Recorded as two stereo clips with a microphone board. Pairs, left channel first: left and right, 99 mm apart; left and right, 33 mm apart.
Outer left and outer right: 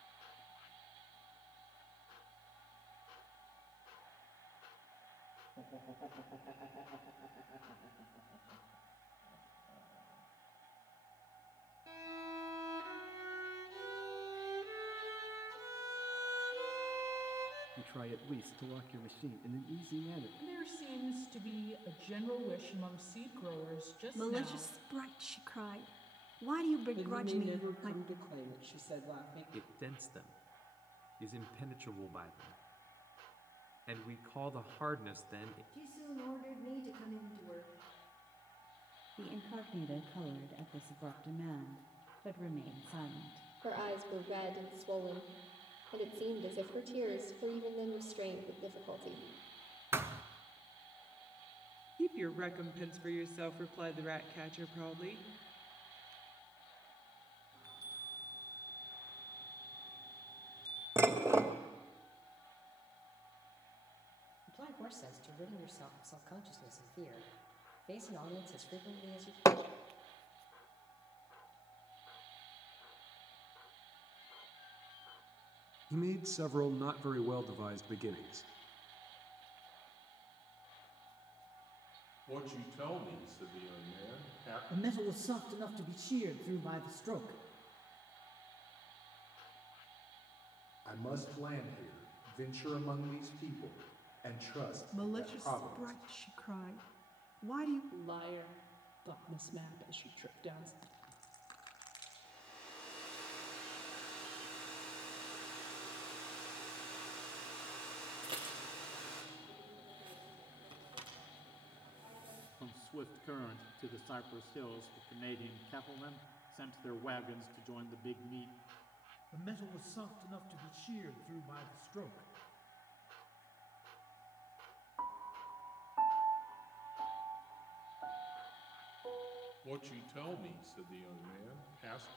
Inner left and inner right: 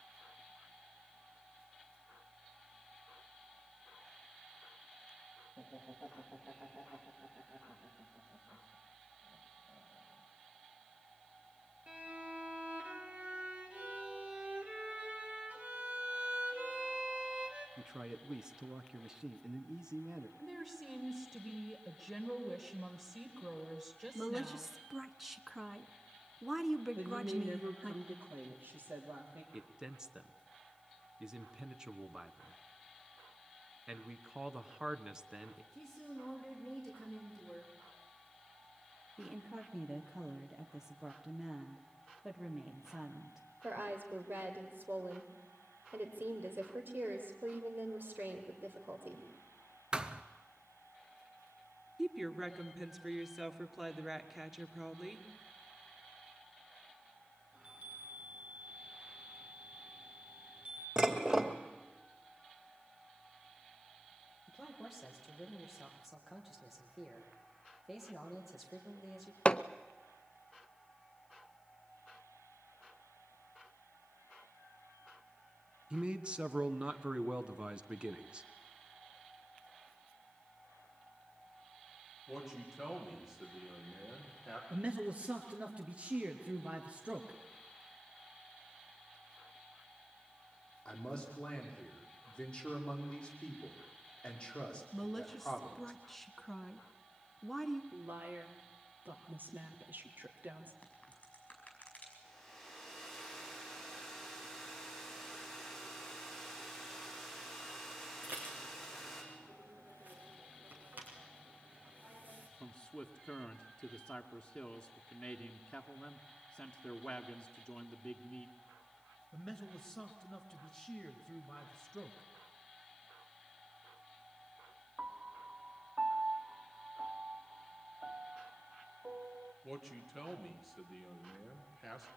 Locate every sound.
5.6 s laughter: 15° left (ahead or behind), 5 m; by 10.3 s centre (ahead or behind), 6.5 m
11.9 s a violin: 35° right (ahead or behind), 3 m
17.8 s a man speaking: 20° right (ahead or behind), 1.1 m
20.4 s a woman speaking: 5° right (ahead or behind), 2.5 m
24.1 s a woman speaking: 5° right (ahead or behind), 1.1 m
26.9 s a woman speaking: 65° right (ahead or behind), 5 m
29.5 s a man speaking: 20° right (ahead or behind), 1.1 m
35.7 s a woman speaking: 10° left (ahead or behind), 9.5 m
39.2 s a woman speaking: 10° right (ahead or behind), 3 m
43.6 s a woman speaking: 75° right (ahead or behind), 4.5 m
49.9 s a thud: 25° right (ahead or behind), 1.2 m
52.0 s a woman speaking: 10° right (ahead or behind), 2.0 m
57.5 s a chime: 35° right (ahead or behind), 6 m
61.0 s dishes clattering: 25° right (ahead or behind), 2.5 m
64.5 s a man speaking: centre (ahead or behind), 4.5 m
69.5 s hammering: 30° left (ahead or behind), 0.7 m
75.9 s a man speaking: 30° right (ahead or behind), 1.3 m
82.3 s a man speaking: 5° right (ahead or behind), 8 m
84.7 s a man speaking: 35° right (ahead or behind), 2.5 m
90.8 s a man speaking: 25° left (ahead or behind), 5.5 m
94.9 s a woman speaking: 5° left (ahead or behind), 1.1 m
97.9 s a woman speaking: 60° right (ahead or behind), 3 m
100.8 s a crack: 40° left (ahead or behind), 5 m
102.2 s a hair dryer: 10° left (ahead or behind), 6.5 m
108.2 s dishes clattering: 55° right (ahead or behind), 5.5 m
112.6 s a man speaking: 15° left (ahead or behind), 1.4 m
119.3 s a man speaking: 15° left (ahead or behind), 1.9 m
125.0 s a piano: 25° right (ahead or behind), 0.5 m
129.6 s a man speaking: centre (ahead or behind), 3 m